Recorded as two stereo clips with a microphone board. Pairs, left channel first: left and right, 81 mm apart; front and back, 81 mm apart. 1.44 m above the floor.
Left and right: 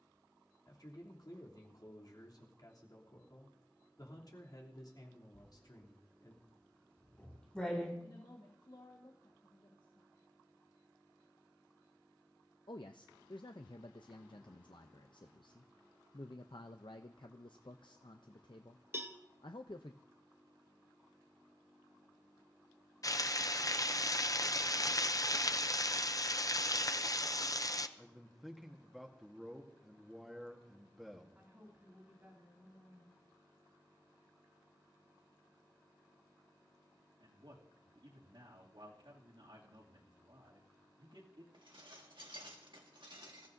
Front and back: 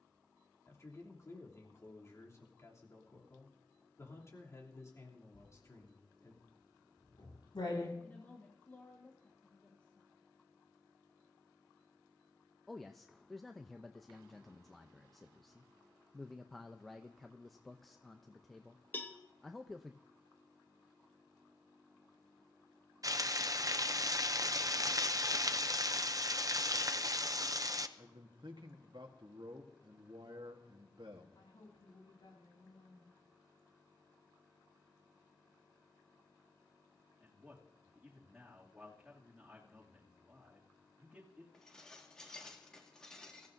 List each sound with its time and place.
0.7 s a man speaking: 55° left, 3 m
5.3 s writing: 10° left, 6 m
8.0 s a woman speaking: 65° left, 1.7 m
12.7 s a man speaking: 85° left, 0.6 m
18.9 s a cowbell: 55° right, 0.9 m
23.0 s frying: 135° left, 0.6 m
28.0 s a man speaking: straight behind, 1.4 m
31.4 s a woman speaking: 20° right, 9 m
37.2 s a man speaking: 105° right, 2.5 m
41.5 s dishes clattering: 80° right, 1.8 m